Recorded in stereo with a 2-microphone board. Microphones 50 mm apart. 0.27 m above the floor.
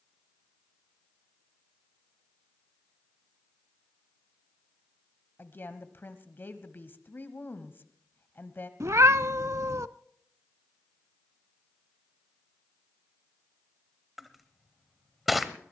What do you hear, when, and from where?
5.4 s a woman speaking: 45° left (ahead or behind), 1.3 m
8.8 s a cat meowing: 80° right, 0.5 m
14.2 s crushing: 5° right (ahead or behind), 1.1 m